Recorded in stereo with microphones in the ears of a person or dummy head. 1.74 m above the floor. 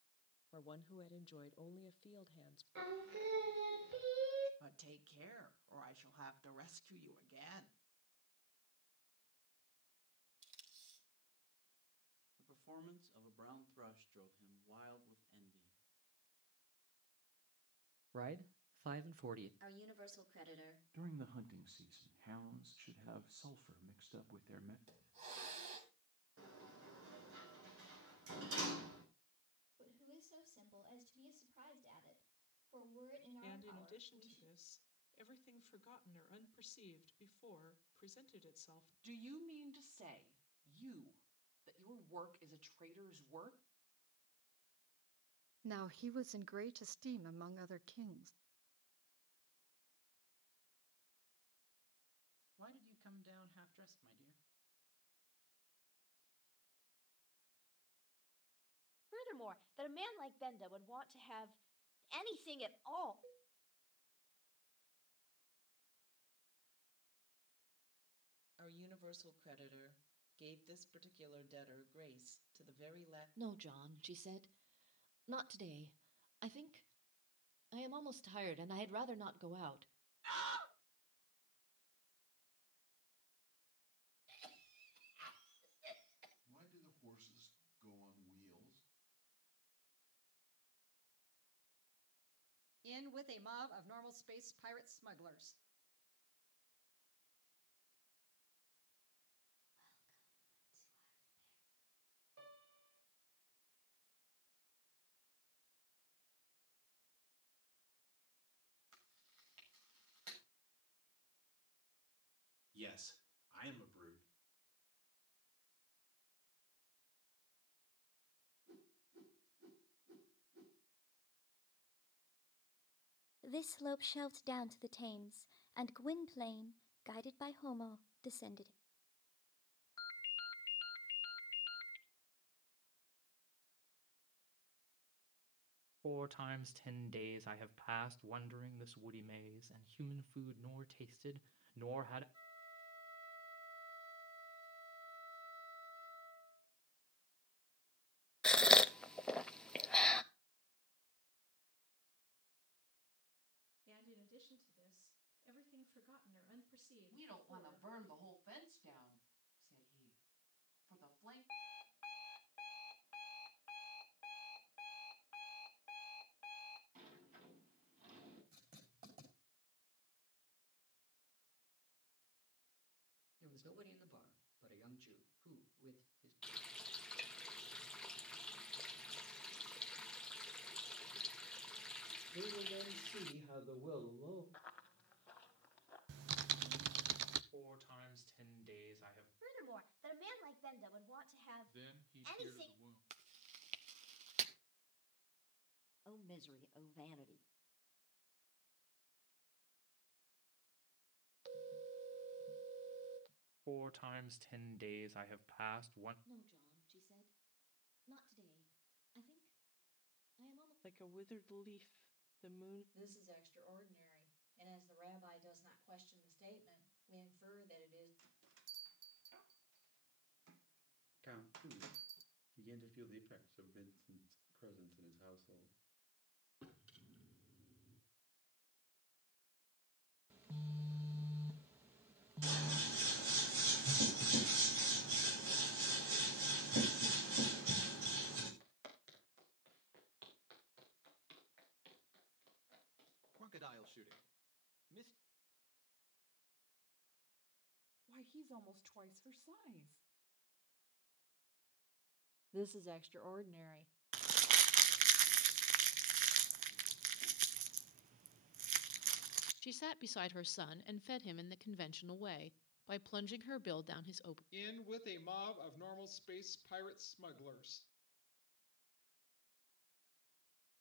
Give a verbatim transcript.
for one who had enjoyed only a field hand's. But take care, or I shall have to rescue you again. The performance of a brown thrush drove him wild with envy. Ride five and forty. Our universal creditor. During the hunting season, hounds should have sulfur mixed up with their met. Who is so simple as to be surprised at it? For were it in our And power, in addition to should... this, everything forgotten or unperceived before presented itself. Do you mean to say, you, that your work is a traitor's work? Now he was in great esteem among other kings. Why did you come down half-dressed, my dear? Furthermore, that a man like Benda would want to have anything at all. Our universal creditor gave this particular debtor grace to the very last. No, John, she said. Not today. I think I am almost tired, and I had rather not go out. Why do the horses go on wheels? In with a mob of normal space pirate smugglers. Yes, I am a brute. This slope shelved down to the Thames, and Gwynplaine, guided by Homo, descended it. Four times ten days I have passed wandering this woody maze, and human food nor tasted, nor had... And in addition to this, everything forgotten or unperceived. We don't want to burn the whole fence down, said he, for the flame... There was nobody in the bar but a young Jew who, with his... We will then see how the willow... Four times ten days I have... Furthermore, that a man like Benda would want to have... Then he anything... the womb. Oh misery, oh vanity. Four times ten days I have passed one... No, John, she said. Not today. I think I am almost... Like a withered leaf, the moon... This is extraordinary, and as the rabbi does not question the statement, we infer that it is... Count two began to feel the effects of Vincent's presence in his household. Crocodile shooting. Miss... Why, he's almost twice her size. This is extraordinary. She sat beside her son and fed him in the conventional way, by plunging her bill down his open... In with a mob of normal space pirate smugglers.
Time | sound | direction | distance
0.5 | a woman speaking | 30° left (ahead or behind) | 0.9 m
2.8 | singing | 70° right (ahead or behind) | 3 m
4.6 | a woman speaking | 80° right | 1.9 m
10.4 | tape being pulled | 45° right (ahead or behind) | 4.5 m
12.4 | a man speaking | 75° right (ahead or behind) | 2.5 m
18.1 | a man speaking | 45° right (ahead or behind) | 0.9 m
19.6 | a woman speaking | 80° right | 4 m
20.9 | a man speaking | 50° right (ahead or behind) | 1.1 m
24.9 | a hiss | 45° right (ahead or behind) | 3 m
26.4 | a sliding door | 80° right | 5.5 m
29.8 | a woman speaking | 35° right (ahead or behind) | 7.5 m
33.4 | a woman speaking | 35° left (ahead or behind) | 1.8 m
39.0 | a woman speaking | 35° right (ahead or behind) | 2 m
45.6 | a woman speaking | 65° right (ahead or behind) | 0.5 m
52.6 | a man speaking | 85° right | 2.0 m
59.1 | a woman speaking | centre (ahead or behind) | 1.4 m
63.2 | a cowbell | 65° right (ahead or behind) | 7 m
68.6 | a woman speaking | 35° right (ahead or behind) | 2 m
73.4 | a woman speaking | 45° right (ahead or behind) | 1.3 m
80.2 | a scream | 85° right | 2.5 m
84.3 | a cough | 60° right (ahead or behind) | 6 m
86.5 | a man speaking | 50° right (ahead or behind) | 10 m
92.8 | a woman speaking | 75° right (ahead or behind) | 1.3 m
99.8 | whispering | 70° right (ahead or behind) | 5 m
102.4 | a piano | 80° right | 5 m
108.9 | chewing | 85° right | 7.5 m
112.7 | a man speaking | 90° right | 5 m
118.7 | a whoosh | 65° right (ahead or behind) | 3 m
123.4 | a woman speaking | 15° left (ahead or behind) | 0.6 m
130.0 | a ringtone | 20° left (ahead or behind) | 1.2 m
136.0 | a man speaking | 40° right (ahead or behind) | 0.9 m
142.3 | a flute | 25° right (ahead or behind) | 2.5 m
148.4 | a gasp | centre (ahead or behind) | 0.6 m
153.9 | a woman speaking | 75° right (ahead or behind) | 4.5 m
157.1 | a woman speaking | 85° right | 9 m
161.5 | an alarm clock | 10° left (ahead or behind) | 1.0 m
166.9 | a sliding door | 50° right (ahead or behind) | 8.5 m
168.5 | writing | 45° right (ahead or behind) | 6 m
173.4 | a man speaking | 85° right | 5.5 m
176.4 | a running tap | centre (ahead or behind) | 0.9 m
182.3 | a man speaking | 50° right (ahead or behind) | 5 m
184.5 | running footsteps | 5° left (ahead or behind) | 1.8 m
186.1 | typing on a keyboard | 65° right (ahead or behind) | 0.5 m
187.5 | a man speaking | 65° right (ahead or behind) | 8.5 m
189.4 | a woman speaking | 70° right (ahead or behind) | 2.5 m
191.7 | a man speaking | 65° right (ahead or behind) | 1.6 m
193.1 | chewing | 45° right (ahead or behind) | 1.1 m
196.1 | a woman speaking | 5° left (ahead or behind) | 1.2 m
201.4 | a phone ringing | 45° right (ahead or behind) | 1.2 m
203.7 | a man speaking | 40° right (ahead or behind) | 0.9 m
206.2 | a woman speaking | 35° right (ahead or behind) | 3.5 m
210.8 | a woman speaking | 5° left (ahead or behind) | 0.7 m
212.9 | a woman speaking | 50° right (ahead or behind) | 10 m
218.2 | a bell | 65° right (ahead or behind) | 0.9 m
221.2 | a man speaking | 55° right (ahead or behind) | 5 m
226.6 | a drawer | 15° right (ahead or behind) | 4.5 m
230.3 | a phone buzzing | 15° right (ahead or behind) | 1.1 m
232.4 | scissors | 85° right | 9 m
238.6 | footsteps | 60° right (ahead or behind) | 5 m
243.4 | a man speaking | 40° right (ahead or behind) | 1.2 m
248.1 | a woman speaking | 30° right (ahead or behind) | 1.7 m
252.5 | a woman speaking | 10° right (ahead or behind) | 0.6 m
254.1 | crumpling | 40° right (ahead or behind) | 0.6 m
259.6 | a woman speaking | 55° left (ahead or behind) | 0.5 m
264.5 | a woman speaking | 50° left (ahead or behind) | 1.7 m